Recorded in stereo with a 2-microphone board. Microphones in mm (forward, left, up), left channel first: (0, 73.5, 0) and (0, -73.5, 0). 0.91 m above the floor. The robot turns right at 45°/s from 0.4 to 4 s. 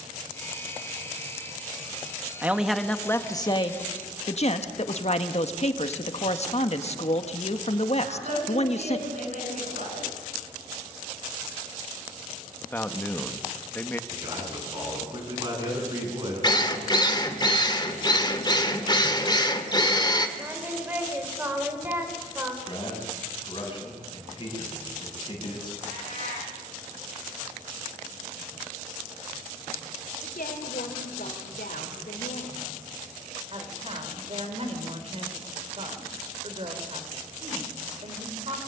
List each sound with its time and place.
2.4 s a man speaking: 15° right, 1.5 m; by 9.0 s 60° left, 1.5 m
8.0 s a woman speaking: 55° right (ahead or behind), 8.5 m
12.6 s a man speaking: 15° left (ahead or behind), 1.4 m
14.1 s a man speaking: 30° right (ahead or behind), 9 m
16.4 s a drill: 30° left (ahead or behind), 1.6 m
20.4 s singing: 15° right (ahead or behind), 4 m
22.7 s a man speaking: 30° left (ahead or behind), 7.5 m
25.9 s a cat meowing: 80° right, 8 m
30.2 s a woman speaking: 75° left (ahead or behind), 3 m
33.5 s a woman speaking: 45° right (ahead or behind), 3.5 m